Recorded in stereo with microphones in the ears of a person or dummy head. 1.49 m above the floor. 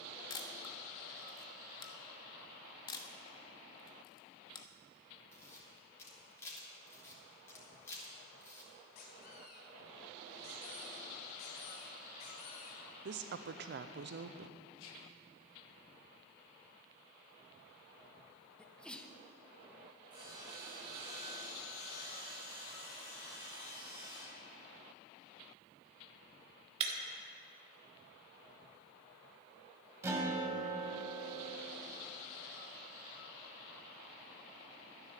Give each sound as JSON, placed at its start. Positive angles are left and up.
{"t": 0.3, "sound": "a camera shutter", "side_deg": 20, "distance_m": 1.0}
{"t": 5.3, "sound": "a camera shutter", "side_deg": 10, "distance_m": 3.0}
{"t": 8.9, "sound": "a squeak", "side_deg": 40, "distance_m": 1.8}
{"t": 13.1, "sound": "a woman speaking", "side_deg": -50, "distance_m": 0.6}
{"t": 14.8, "sound": "whispering", "side_deg": 80, "distance_m": 1.7}
{"t": 18.6, "sound": "a sneeze", "side_deg": 5, "distance_m": 1.2}
{"t": 20.1, "sound": "sawing", "side_deg": -20, "distance_m": 2.5}
{"t": 26.8, "sound": "breaking glass", "side_deg": -40, "distance_m": 1.5}
{"t": 30.0, "sound": "a guitar", "side_deg": -20, "distance_m": 1.9}